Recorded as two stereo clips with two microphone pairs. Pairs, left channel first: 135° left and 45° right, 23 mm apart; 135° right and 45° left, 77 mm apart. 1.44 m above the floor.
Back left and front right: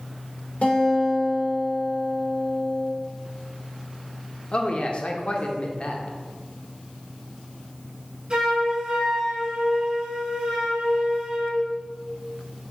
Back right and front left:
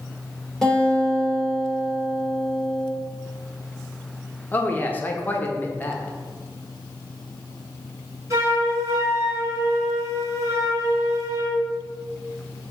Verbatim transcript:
Oh yes, I quite admit that.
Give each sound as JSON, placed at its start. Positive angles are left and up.
{"t": 0.6, "sound": "a guitar", "azimuth_deg": 145, "distance_m": 1.4}
{"t": 4.5, "sound": "a man speaking", "azimuth_deg": 165, "distance_m": 0.6}
{"t": 8.3, "sound": "a flute", "azimuth_deg": 0, "distance_m": 1.3}